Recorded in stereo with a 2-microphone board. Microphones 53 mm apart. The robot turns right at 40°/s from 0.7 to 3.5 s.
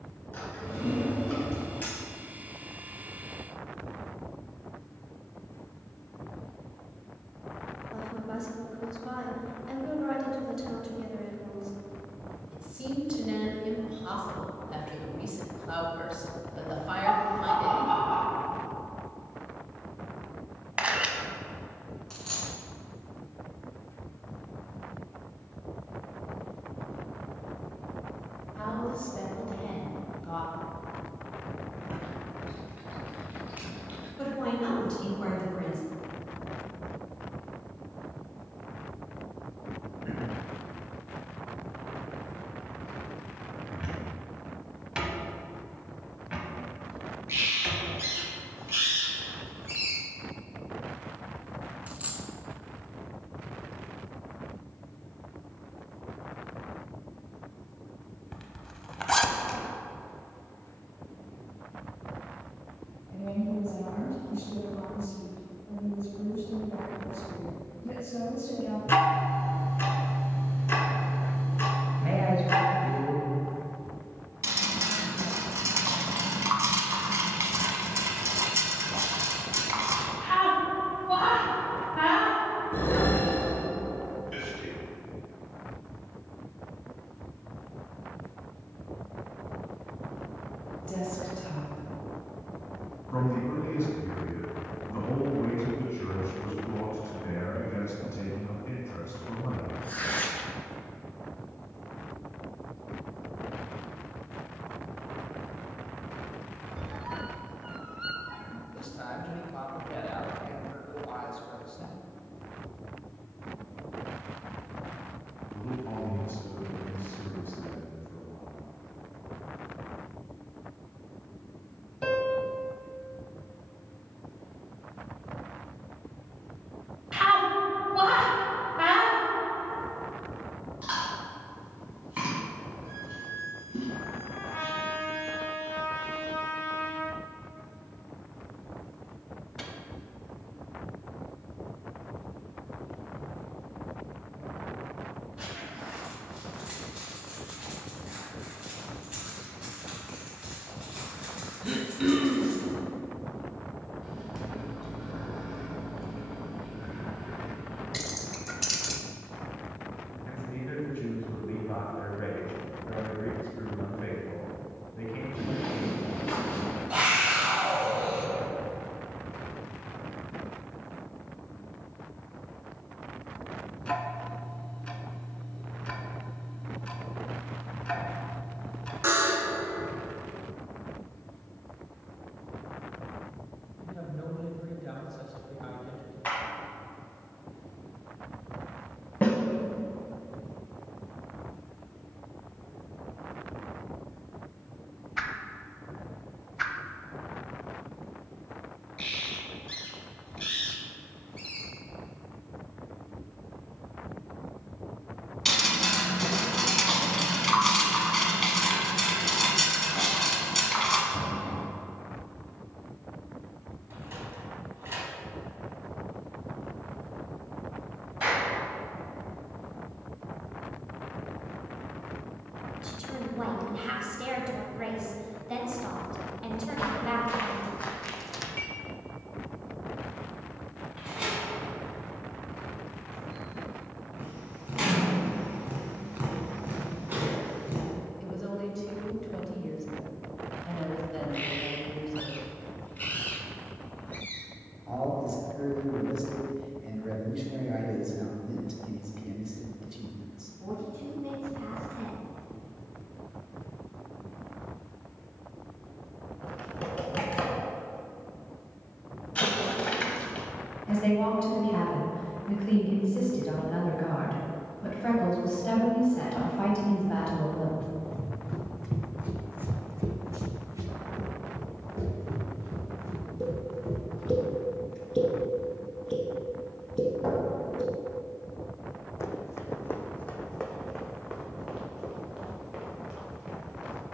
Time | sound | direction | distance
0.3 | a drawer | 130° left | 2.0 m
1.8 | a dropped coin | 35° left (ahead or behind) | 1.6 m
7.9 | a woman speaking | 10° right (ahead or behind) | 1.0 m
12.5 | a woman speaking | 20° right (ahead or behind) | 1.1 m
17.1 | laughter | 5° left (ahead or behind) | 1.0 m
20.8 | a camera shutter | 25° right (ahead or behind) | 0.5 m
22.1 | a dropped coin | 10° left (ahead or behind) | 1.2 m
28.6 | a woman speaking | 25° left (ahead or behind) | 1.1 m
31.9 | typing on a keyboard | 35° right (ahead or behind) | 1.1 m
34.2 | a woman speaking | 15° left (ahead or behind) | 1.5 m
40.0 | throat clearing | 55° right (ahead or behind) | 0.7 m
43.7 | a cupboard door | 20° right (ahead or behind) | 0.8 m
47.3 | a bird | 55° right (ahead or behind) | 1.5 m
51.9 | a dropped coin | 30° right (ahead or behind) | 0.5 m
58.3 | a zipper | 10° left (ahead or behind) | 0.5 m
63.1 | a woman speaking | 45° left (ahead or behind) | 1.7 m
68.9 | ticking | 45° left (ahead or behind) | 1.3 m
72.0 | a man speaking | 30° right (ahead or behind) | 1.3 m
74.4 | dripping | 70° right (ahead or behind) | 0.6 m
80.2 | a scream | 25° left (ahead or behind) | 1.4 m
82.7 | a whoosh | 45° left (ahead or behind) | 0.5 m
84.3 | a man speaking | 10° left (ahead or behind) | 1.7 m
90.9 | a woman speaking | 20° left (ahead or behind) | 1.5 m
93.1 | a man speaking | 60° left (ahead or behind) | 2.0 m
99.8 | tearing paper | 30° left (ahead or behind) | 0.7 m
106.8 | a squeak | 20° right (ahead or behind) | 0.5 m
108.7 | a man speaking | 15° left (ahead or behind) | 1.0 m
115.5 | a man speaking | 45° left (ahead or behind) | 1.3 m
122.0 | a piano | 20° left (ahead or behind) | 0.6 m
127.1 | a scream | 15° right (ahead or behind) | 0.9 m
130.8 | chewing | 30° right (ahead or behind) | 2 m
132.8 | a violin | 85° right | 1.5 m
134.3 | a trumpet | 50° left (ahead or behind) | 0.7 m
139.6 | a microwave | 5° left (ahead or behind) | 0.8 m
145.4 | a zipper | 20° right (ahead or behind) | 1.7 m
151.6 | throat clearing | 15° right (ahead or behind) | 0.8 m
154.0 | a microwave | 10° right (ahead or behind) | 1.1 m
157.9 | keys jangling | centre (ahead or behind) | 0.6 m
160.3 | a man speaking | 40° left (ahead or behind) | 1.1 m
165.3 | footsteps | 5° left (ahead or behind) | 1.6 m
166.9 | a scream | 25° right (ahead or behind) | 1.4 m
173.8 | ticking | 20° left (ahead or behind) | 0.6 m
179.0 | a buzzer | 55° right (ahead or behind) | 0.8 m
183.8 | a woman speaking | 5° left (ahead or behind) | 1.1 m
186.2 | a clap | 30° left (ahead or behind) | 1.4 m
189.2 | a snare drum | 30° left (ahead or behind) | 1.0 m
195.2 | a whoosh | centre (ahead or behind) | 0.5 m
199.0 | a bird | 25° left (ahead or behind) | 0.8 m
205.4 | dripping | 5° left (ahead or behind) | 0.8 m
211.1 | knocking | 35° left (ahead or behind) | 1.6 m
213.9 | a sliding door | 55° right (ahead or behind) | 1.0 m
218.2 | a clap | 30° right (ahead or behind) | 1.4 m
222.8 | a woman speaking | 15° right (ahead or behind) | 1.0 m
226.7 | footsteps | 55° left (ahead or behind) | 1.3 m
228.6 | dishes clattering | 35° left (ahead or behind) | 0.7 m
231.0 | a door slam | 15° right (ahead or behind) | 1.6 m
234.2 | tapping | 40° right (ahead or behind) | 1.1 m
238.2 | a woman speaking | 5° left (ahead or behind) | 1.0 m
241.3 | a bird | 35° left (ahead or behind) | 0.5 m
244.9 | a man speaking | 15° right (ahead or behind) | 1.2 m
250.6 | a woman speaking | 60° right (ahead or behind) | 1.9 m
256.4 | typing on a keyboard | 25° left (ahead or behind) | 0.9 m
259.4 | an explosion | 25° left (ahead or behind) | 0.8 m
260.9 | a woman speaking | 20° left (ahead or behind) | 1.4 m
267.8 | running footsteps | 20° left (ahead or behind) | 1.1 m
273.4 | a pop | 10° left (ahead or behind) | 1.3 m
277.2 | knocking | 5° left (ahead or behind) | 1.3 m
279.2 | running footsteps | 70° left (ahead or behind) | 0.6 m